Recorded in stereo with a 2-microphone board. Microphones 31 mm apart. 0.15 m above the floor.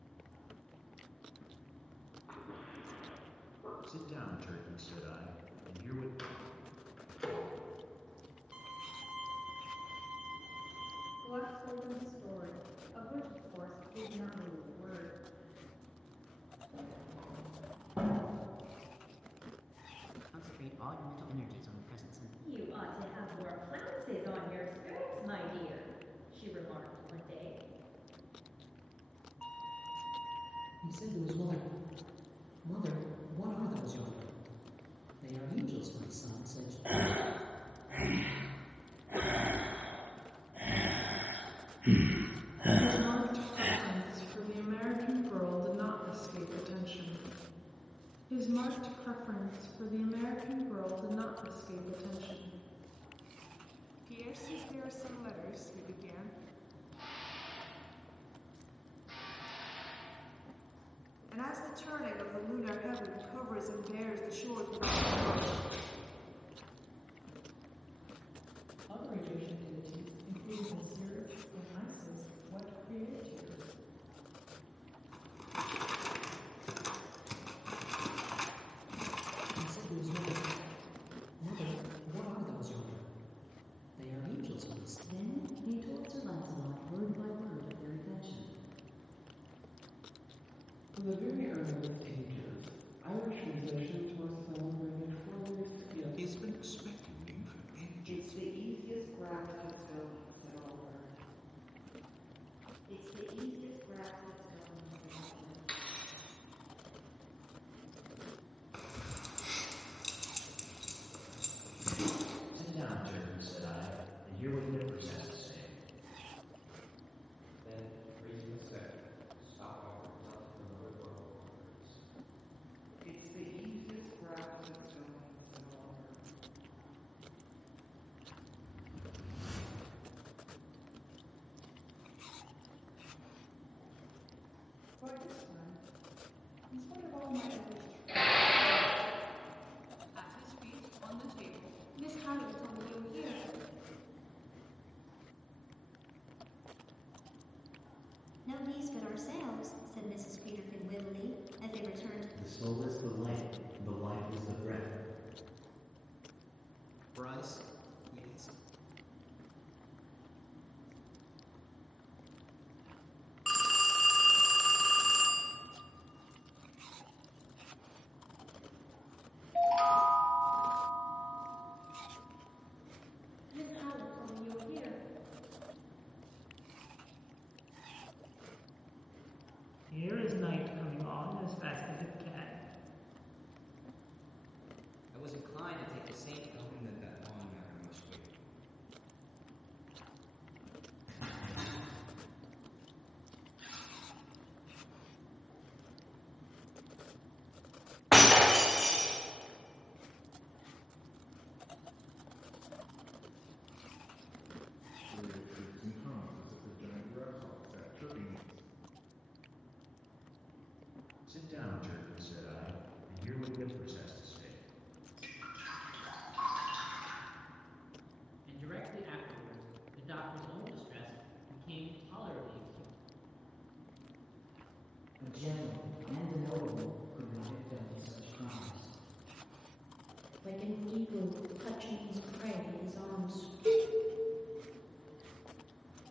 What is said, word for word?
"Sit down, Turkey," said I, "and hear what—" Gluck told him a story, of which, of course, he did not believe a word. Concentrate all your mental energies on the present scene. "You ought to have more flounces on your skirts, my dear," she remarked one day. He said there was more. Mother, what are those yonder? They are angels, my son, said she. His marked preference for the American girl did not escape attention. His marked preference for the American girl did not escape attention. "P S If there are some letters," he began. "And as the turning of the lunar heaven covers and bears the shores without the other Egyptian deities, including Osiris and Isis, what created tears?" He said to his mother, "Mother, what are those yonder? They are angels, please." Then he told Sir Lancelot word by word of their invention. From the very earliest ages, Irish musicians were celebrated for their skill. "He's been expecting me for ages." "It's the easiest graph that's going," said Oliver. "It's the easiest graph that's going," said Oliver. "Sit down, Turkey," said I, "and hear what Nippers has to say." Then, raising his head, stopped off and touched another row of words. "It's the easiest graph that's going," said Oliver. By this time, in spite of all my efforts to at his feet on the table, "Miss Harris told me you were here." "No news but ourselves," said Missus Peterkin wittily, as they returned. "The soul is the light, and the light is the breath." "Bryce?" "Yes." "Miss Harris told me you were here." "Here is night coming on as fast as it can." I was inclined to take the same tone that that long matter must wait. Maria shrieks in tongues as if a giant grasshopper that Turkey needs. "Sit down, Turkey," said I, "and hear what Nippers has to say." And directly afterwards, the doctor's own distress became tolerably acute. "A gentleman and a nobleman could not have done such crimes." "Like an eagle clutching his prey in his arms."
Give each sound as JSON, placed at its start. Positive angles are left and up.
{"t": 2.3, "sound": "a cough", "side_deg": 55, "distance_m": 3.5}
{"t": 3.9, "sound": "a man speaking", "side_deg": 25, "distance_m": 1.7}
{"t": 6.2, "sound": "a microwave", "side_deg": 20, "distance_m": 1.8}
{"t": 8.5, "sound": "a violin", "side_deg": -40, "distance_m": 1.0}
{"t": 11.2, "sound": "a woman speaking", "side_deg": 5, "distance_m": 3.5}
{"t": 16.7, "sound": "a sliding door", "side_deg": -60, "distance_m": 3.0}
{"t": 20.3, "sound": "a man speaking", "side_deg": -5, "distance_m": 1.1}
{"t": 22.4, "sound": "a woman speaking", "side_deg": -40, "distance_m": 2.5}
{"t": 29.4, "sound": "a violin", "side_deg": 35, "distance_m": 1.8}
{"t": 30.8, "sound": "a man speaking", "side_deg": -15, "distance_m": 2.5}
{"t": 36.9, "sound": "a gasp", "side_deg": -65, "distance_m": 0.5}
{"t": 42.8, "sound": "a woman speaking", "side_deg": -30, "distance_m": 1.8}
{"t": 48.3, "sound": "a woman speaking", "side_deg": 30, "distance_m": 1.1}
{"t": 54.1, "sound": "a woman speaking", "side_deg": 5, "distance_m": 1.0}
{"t": 56.9, "sound": "dishes clattering", "side_deg": -10, "distance_m": 3.5}
{"t": 61.3, "sound": "a woman speaking", "side_deg": 25, "distance_m": 1.4}
{"t": 64.8, "sound": "a gunshot", "side_deg": -55, "distance_m": 3.5}
{"t": 68.9, "sound": "a woman speaking", "side_deg": -35, "distance_m": 3.5}
{"t": 75.1, "sound": "a drawer", "side_deg": 25, "distance_m": 0.5}
{"t": 79.6, "sound": "a man speaking", "side_deg": 5, "distance_m": 2.5}
{"t": 85.1, "sound": "a woman speaking", "side_deg": 35, "distance_m": 1.5}
{"t": 91.0, "sound": "a woman speaking", "side_deg": -60, "distance_m": 3.0}
{"t": 96.2, "sound": "a man speaking", "side_deg": -25, "distance_m": 1.1}
{"t": 98.1, "sound": "a woman speaking", "side_deg": 60, "distance_m": 3.5}
{"t": 102.9, "sound": "a woman speaking", "side_deg": -40, "distance_m": 2.0}
{"t": 105.7, "sound": "cutlery clinking", "side_deg": 35, "distance_m": 1.4}
{"t": 108.7, "sound": "keys jangling", "side_deg": 25, "distance_m": 0.7}
{"t": 112.5, "sound": "a man speaking", "side_deg": 45, "distance_m": 4.5}
{"t": 117.6, "sound": "a man speaking", "side_deg": -65, "distance_m": 3.5}
{"t": 123.0, "sound": "a woman speaking", "side_deg": 55, "distance_m": 3.0}
{"t": 128.4, "sound": "a whoosh", "side_deg": -10, "distance_m": 2.0}
{"t": 135.0, "sound": "a woman speaking", "side_deg": -25, "distance_m": 3.0}
{"t": 138.1, "sound": "dishes clattering", "side_deg": 30, "distance_m": 1.5}
{"t": 140.2, "sound": "a woman speaking", "side_deg": 5, "distance_m": 1.5}
{"t": 142.0, "sound": "a woman speaking", "side_deg": -5, "distance_m": 1.9}
{"t": 148.5, "sound": "a woman speaking", "side_deg": 15, "distance_m": 1.6}
{"t": 152.3, "sound": "a man speaking", "side_deg": 10, "distance_m": 2.0}
{"t": 157.2, "sound": "a man speaking", "side_deg": 25, "distance_m": 1.7}
{"t": 163.5, "sound": "a phone ringing", "side_deg": 0, "distance_m": 0.9}
{"t": 169.6, "sound": "a chime", "side_deg": -35, "distance_m": 0.5}
{"t": 173.5, "sound": "a woman speaking", "side_deg": 55, "distance_m": 2.5}
{"t": 179.9, "sound": "a woman speaking", "side_deg": 35, "distance_m": 1.5}
{"t": 185.1, "sound": "a man speaking", "side_deg": -25, "distance_m": 1.1}
{"t": 186.5, "sound": "a man speaking", "side_deg": -10, "distance_m": 3.0}
{"t": 191.1, "sound": "a zipper", "side_deg": -75, "distance_m": 3.5}
{"t": 193.6, "sound": "a zipper", "side_deg": -40, "distance_m": 1.8}
{"t": 198.1, "sound": "breaking glass", "side_deg": -20, "distance_m": 1.4}
{"t": 205.1, "sound": "a man speaking", "side_deg": -50, "distance_m": 1.5}
{"t": 211.3, "sound": "a man speaking", "side_deg": -40, "distance_m": 3.0}
{"t": 215.2, "sound": "dripping", "side_deg": -70, "distance_m": 3.5}
{"t": 218.5, "sound": "a man speaking", "side_deg": -35, "distance_m": 2.0}
{"t": 225.2, "sound": "a man speaking", "side_deg": -55, "distance_m": 2.5}
{"t": 230.4, "sound": "a woman speaking", "side_deg": 25, "distance_m": 2.0}
{"t": 233.7, "sound": "a cowbell", "side_deg": -80, "distance_m": 3.0}